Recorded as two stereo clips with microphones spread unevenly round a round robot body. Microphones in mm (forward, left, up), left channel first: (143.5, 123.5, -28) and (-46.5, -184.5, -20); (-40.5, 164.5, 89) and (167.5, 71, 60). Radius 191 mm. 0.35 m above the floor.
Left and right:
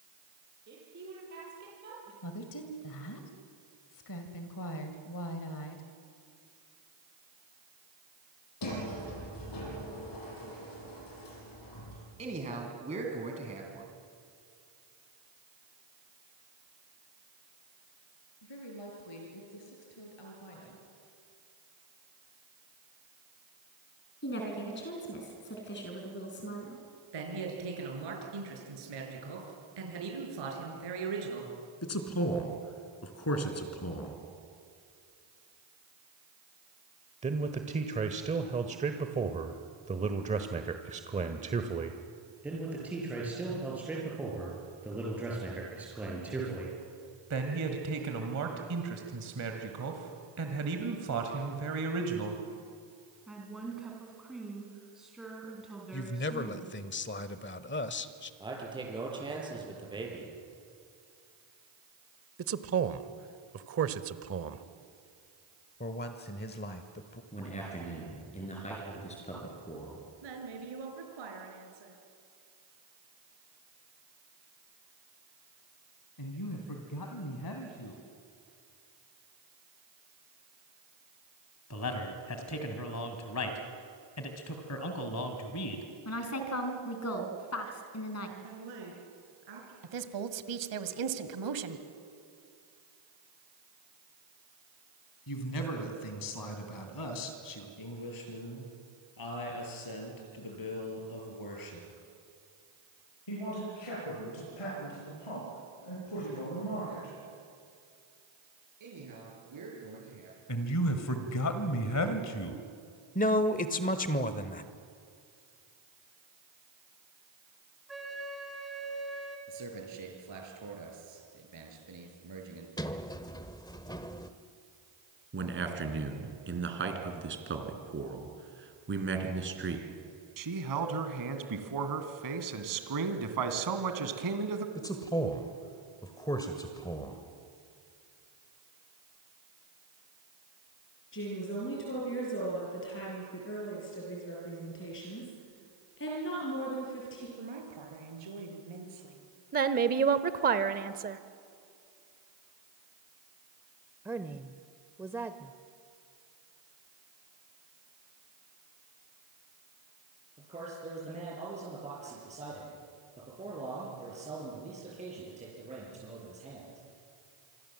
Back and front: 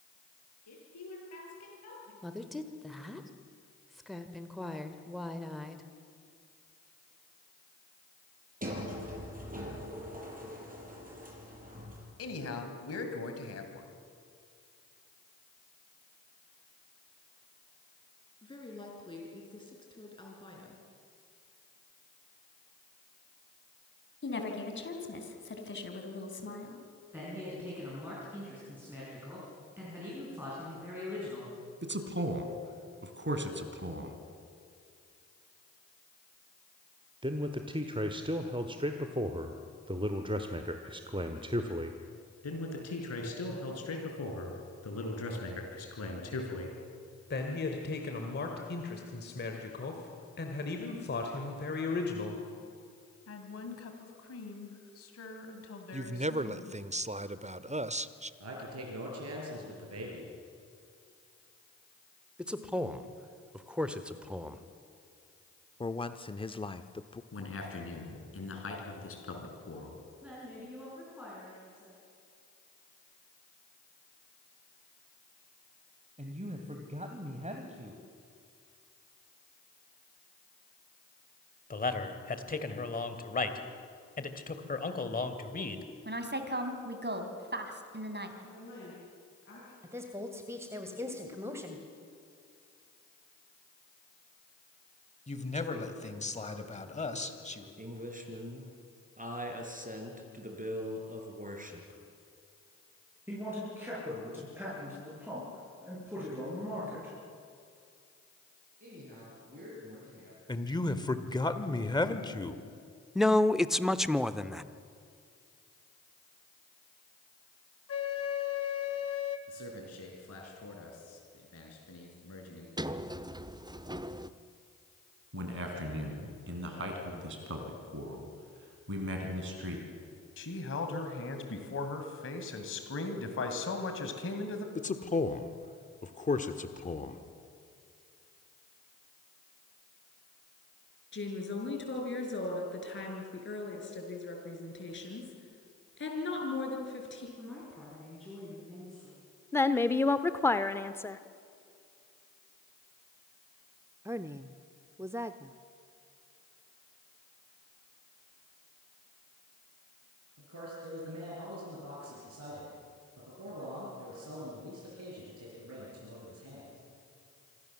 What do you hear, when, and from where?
0.7 s a woman speaking: 170° left, 8 m
2.2 s a woman speaking: 60° left, 1.8 m
8.6 s a sliding door: 30° left, 7 m
12.2 s a man speaking: 165° left, 3.5 m
18.4 s a woman speaking: 85° left, 4.5 m
24.2 s a woman speaking: 120° left, 4.5 m
27.1 s a man speaking: 105° right, 6.5 m
31.8 s a man speaking: 10° left, 3.5 m
37.2 s a man speaking: 65° right, 1.3 m
42.4 s a man speaking: 150° left, 6 m
47.3 s a man speaking: 160° right, 2 m
53.3 s a woman speaking: 150° left, 3.5 m
55.9 s a man speaking: 15° left, 1.2 m
58.4 s a man speaking: 45° right, 7 m
62.4 s a man speaking: 100° right, 1.1 m
65.8 s a man speaking: 95° left, 1.0 m
67.3 s a man speaking: 130° left, 6 m
70.2 s a woman speaking: 110° right, 5.5 m
76.2 s a man speaking: 30° left, 2.5 m
81.7 s a man speaking: 105° left, 2.5 m
86.0 s a woman speaking: 15° left, 3.5 m
88.4 s a woman speaking: 150° right, 4.5 m
89.8 s a woman speaking: 100° right, 2 m
95.3 s a man speaking: 95° left, 3 m
97.8 s a man speaking: 30° left, 6 m
103.3 s a man speaking: 55° left, 9.5 m
108.8 s a man speaking: 85° right, 7 m
110.5 s a man speaking: 80° left, 2.0 m
113.2 s a man speaking: 45° left, 1.0 m
117.9 s a flute: 150° left, 1.7 m
119.5 s a man speaking: 170° right, 5 m
122.8 s a sliding door: 5° right, 0.9 m
125.3 s a man speaking: 65° right, 3.5 m
130.4 s a man speaking: 160° right, 2.5 m
134.8 s a man speaking: 125° left, 1.4 m
141.1 s a woman speaking: 120° left, 6 m
147.4 s a woman speaking: 115° right, 6 m
149.5 s a woman speaking: 125° right, 0.8 m
154.1 s a woman speaking: 45° right, 0.8 m
160.4 s a man speaking: 50° right, 7 m